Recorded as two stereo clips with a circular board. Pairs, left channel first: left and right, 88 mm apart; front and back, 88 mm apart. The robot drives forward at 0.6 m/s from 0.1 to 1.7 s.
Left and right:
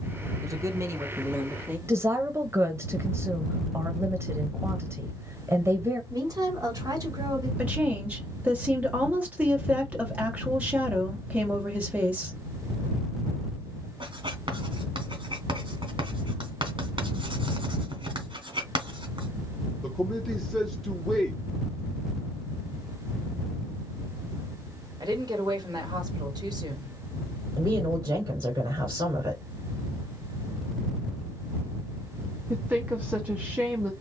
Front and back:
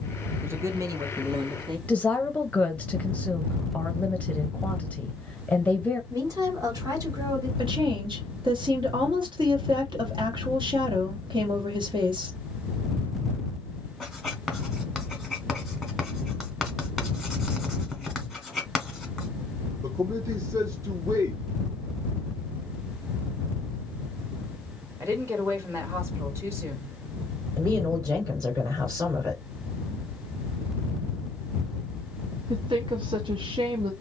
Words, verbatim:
There's a good many we can learn, okay? Desirable goods to consume are limited in quantity, and they vary. Meantime, I'll try to grow a bit. A change that seemed almost the effect of actual shadow came over his face. The committee says to wait. I didn't get away from that hospital too soon. Me and old Jenkins are going to have some of it. To think of such a shame that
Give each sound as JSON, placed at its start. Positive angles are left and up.
{"t": 0.4, "sound": "a man speaking", "azimuth_deg": -125, "distance_m": 0.8}
{"t": 1.9, "sound": "a woman speaking", "azimuth_deg": -60, "distance_m": 0.7}
{"t": 6.1, "sound": "a woman speaking", "azimuth_deg": -135, "distance_m": 2.5}
{"t": 7.6, "sound": "a woman speaking", "azimuth_deg": -165, "distance_m": 1.6}
{"t": 14.0, "sound": "writing", "azimuth_deg": -95, "distance_m": 1.4}
{"t": 19.8, "sound": "a man speaking", "azimuth_deg": 175, "distance_m": 1.0}
{"t": 25.0, "sound": "a woman speaking", "azimuth_deg": -125, "distance_m": 1.9}
{"t": 27.6, "sound": "a woman speaking", "azimuth_deg": -130, "distance_m": 2.5}
{"t": 32.5, "sound": "a woman speaking", "azimuth_deg": -160, "distance_m": 0.7}